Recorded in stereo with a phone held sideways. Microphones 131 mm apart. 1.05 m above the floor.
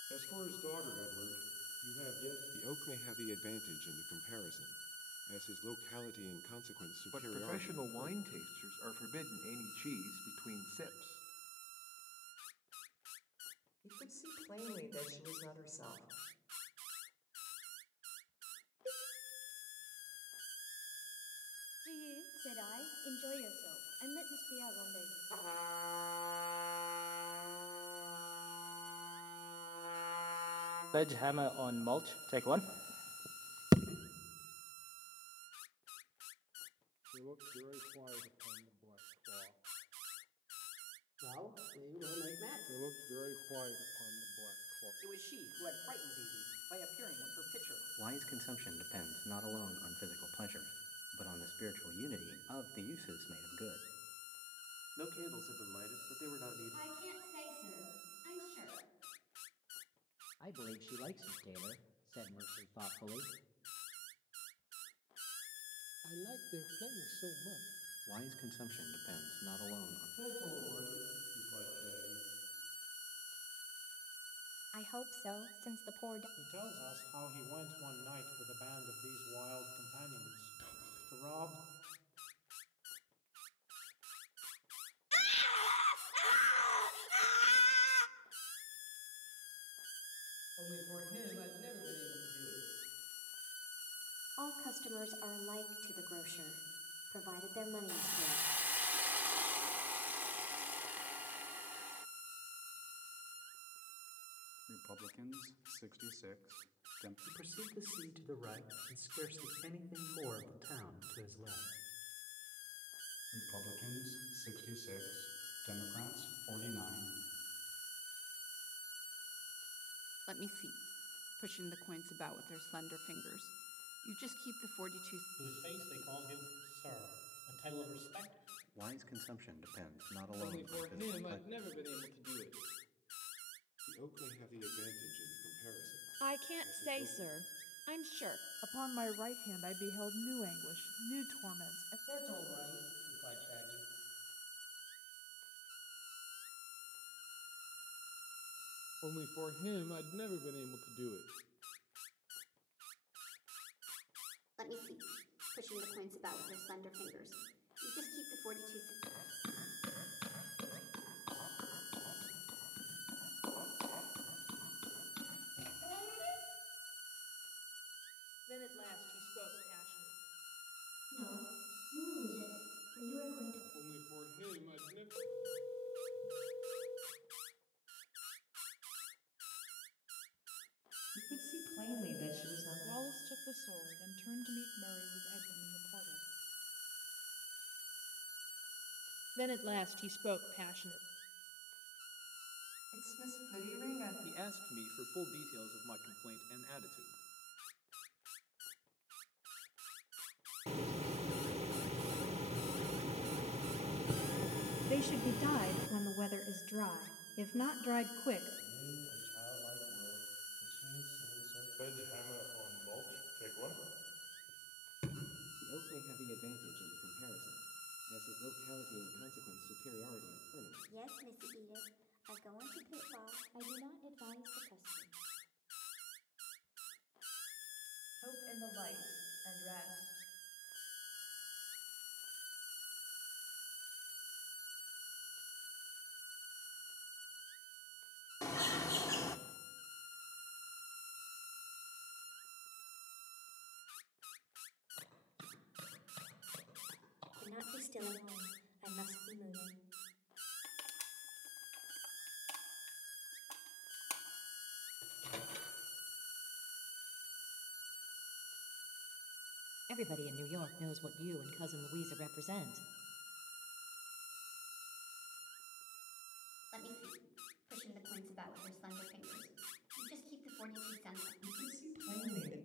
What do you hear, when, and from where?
0.1 s a man speaking: 65° left (ahead or behind), 2.0 m; by 2.4 s 75° left (ahead or behind), 3 m
2.5 s a man speaking: 5° left (ahead or behind), 0.7 m
7.1 s a man speaking: 15° right (ahead or behind), 1.0 m
13.8 s a woman speaking: 25° left (ahead or behind), 3.5 m
18.9 s a cowbell: 70° right (ahead or behind), 2.5 m
21.9 s a woman speaking: 70° left (ahead or behind), 1.6 m
25.3 s a trumpet: 50° left (ahead or behind), 2.5 m
30.9 s hammering: 30° right (ahead or behind), 0.5 m
37.1 s a man speaking: 50° right (ahead or behind), 1.0 m
41.2 s a man speaking: 35° right (ahead or behind), 3 m
42.7 s a man speaking: 50° right (ahead or behind), 1.0 m
45.0 s a man speaking: 20° right (ahead or behind), 3 m
48.0 s a man speaking: 20° right (ahead or behind), 1.4 m
55.0 s a man speaking: 20° right (ahead or behind), 2.5 m
56.7 s a woman speaking: 70° right (ahead or behind), 9.5 m
60.4 s a man speaking: 30° left (ahead or behind), 1.0 m
66.0 s a man speaking: 40° right (ahead or behind), 1.1 m
68.1 s a man speaking: 40° left (ahead or behind), 1.5 m
70.2 s a man speaking: 60° left (ahead or behind), 7.5 m
74.7 s a woman speaking: centre (ahead or behind), 0.9 m
76.4 s a man speaking: 60° right (ahead or behind), 2 m
80.6 s whispering: 50° left (ahead or behind), 4.5 m
85.1 s a scream: 55° left (ahead or behind), 1.2 m
90.6 s a man speaking: centre (ahead or behind), 6.5 m
94.4 s a woman speaking: 20° right (ahead or behind), 3 m
97.9 s a hiss: 15° right (ahead or behind), 0.7 m
104.7 s a man speaking: 25° right (ahead or behind), 1.4 m
107.2 s a man speaking: 15° right (ahead or behind), 2.5 m
113.3 s a man speaking: 55° left (ahead or behind), 6 m
120.3 s a woman speaking: 5° right (ahead or behind), 0.8 m
125.4 s a man speaking: 80° right, 3 m
128.8 s a man speaking: 20° right (ahead or behind), 1.5 m
130.4 s a man speaking: 60° left (ahead or behind), 2 m
133.9 s a man speaking: 80° left, 3 m
136.2 s a woman speaking: 65° right (ahead or behind), 0.6 m
138.6 s a woman speaking: 20° right (ahead or behind), 0.8 m
142.1 s a man speaking: 55° left (ahead or behind), 6 m
149.0 s a man speaking: 40° left (ahead or behind), 0.6 m
154.6 s a woman speaking: 25° right (ahead or behind), 3 m
159.0 s a clap: 10° right (ahead or behind), 7 m
165.6 s a squeak: 80° left, 2.5 m
168.5 s a woman speaking: 80° left, 4 m
171.1 s a woman speaking: centre (ahead or behind), 8.5 m
173.7 s a man speaking: 75° right (ahead or behind), 3 m
175.2 s a phone ringing: 55° left (ahead or behind), 2.5 m
181.2 s a woman speaking: 85° left, 6 m
182.8 s a woman speaking: 55° right (ahead or behind), 1.5 m
189.4 s a woman speaking: 60° right (ahead or behind), 0.8 m
192.9 s a woman speaking: 25° left (ahead or behind), 5.5 m
194.2 s a man speaking: 15° right (ahead or behind), 1.1 m
200.7 s a hiss: 55° right (ahead or behind), 1.0 m
204.9 s a woman speaking: 65° left (ahead or behind), 1.7 m
208.6 s a man speaking: 50° left (ahead or behind), 5 m
211.8 s hammering: 80° left, 4 m
215.6 s a man speaking: 60° left (ahead or behind), 1.7 m
220.9 s a woman speaking: 20° right (ahead or behind), 3 m
223.5 s a woman speaking: 50° right (ahead or behind), 1.6 m
228.2 s a woman speaking: 15° left (ahead or behind), 5.5 m
238.4 s a bird: 25° left (ahead or behind), 1.1 m
245.0 s a clap: 40° right (ahead or behind), 5.5 m
247.4 s a woman speaking: 80° right, 2.5 m
250.6 s crushing: 60° left (ahead or behind), 1.8 m
255.0 s a microwave: 75° left (ahead or behind), 4 m
259.9 s a woman speaking: 60° right (ahead or behind), 1.1 m
266.7 s a woman speaking: 5° left (ahead or behind), 6 m
271.4 s a woman speaking: 70° right (ahead or behind), 7.5 m